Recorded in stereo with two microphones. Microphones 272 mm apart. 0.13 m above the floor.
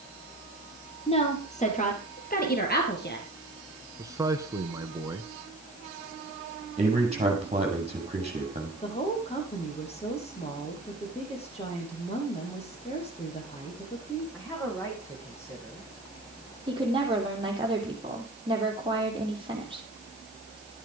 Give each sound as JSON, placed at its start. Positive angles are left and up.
{"t": 1.1, "sound": "a woman speaking", "side_deg": 20, "distance_m": 3.5}
{"t": 4.0, "sound": "a man speaking", "side_deg": -10, "distance_m": 1.6}
{"t": 6.8, "sound": "a man speaking", "side_deg": -20, "distance_m": 5.5}
{"t": 8.8, "sound": "a woman speaking", "side_deg": 20, "distance_m": 6.5}
{"t": 14.3, "sound": "a man speaking", "side_deg": 10, "distance_m": 7.5}
{"t": 16.7, "sound": "a woman speaking", "side_deg": -15, "distance_m": 4.5}